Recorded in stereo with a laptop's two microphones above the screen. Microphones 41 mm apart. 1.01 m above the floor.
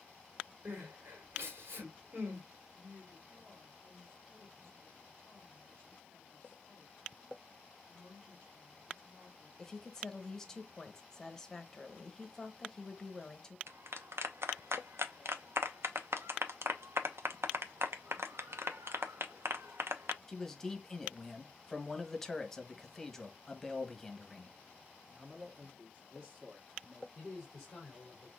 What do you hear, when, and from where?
0.7 s crying: 65° right (ahead or behind), 2.5 m
2.7 s a woman speaking: 65° right (ahead or behind), 2.5 m
9.6 s a woman speaking: 10° left (ahead or behind), 1.1 m
13.7 s a clap: 80° right, 0.7 m
20.3 s a man speaking: 10° left (ahead or behind), 1.1 m
25.1 s a man speaking: 30° right (ahead or behind), 1.4 m
27.1 s a man speaking: 20° left (ahead or behind), 3.5 m